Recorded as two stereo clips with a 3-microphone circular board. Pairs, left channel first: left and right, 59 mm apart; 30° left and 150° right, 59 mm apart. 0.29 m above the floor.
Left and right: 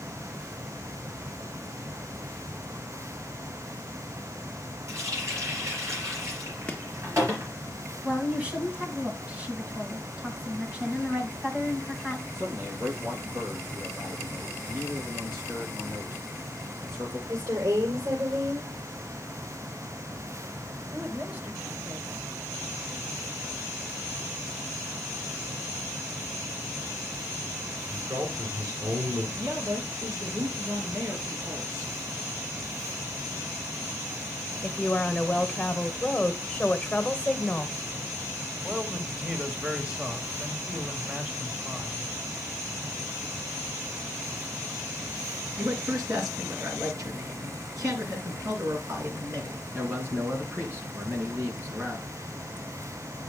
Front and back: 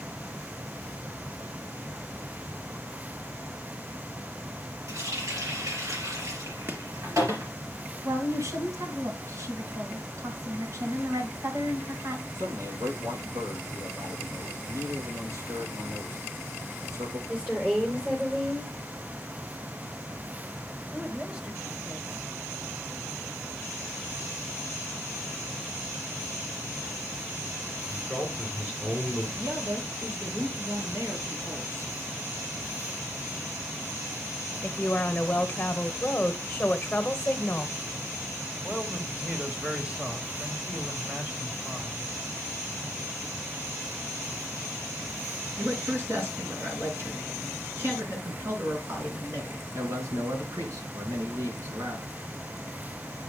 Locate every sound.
4.9 s a running tap: 125° right, 4 m
6.7 s chopping: 165° left, 1.6 m
8.0 s a woman speaking: 155° right, 2.5 m
12.3 s a man speaking: 135° right, 7.5 m
17.3 s a woman speaking: 75° right, 4.5 m
20.9 s a woman speaking: 95° right, 1.5 m
27.9 s a man speaking: 80° right, 3.5 m
29.4 s a woman speaking: 120° right, 5.5 m
34.6 s a woman speaking: 45° left, 1.2 m
38.6 s a man speaking: 120° right, 1.5 m
45.6 s a man speaking: 110° right, 3.5 m
49.7 s a man speaking: 140° right, 3 m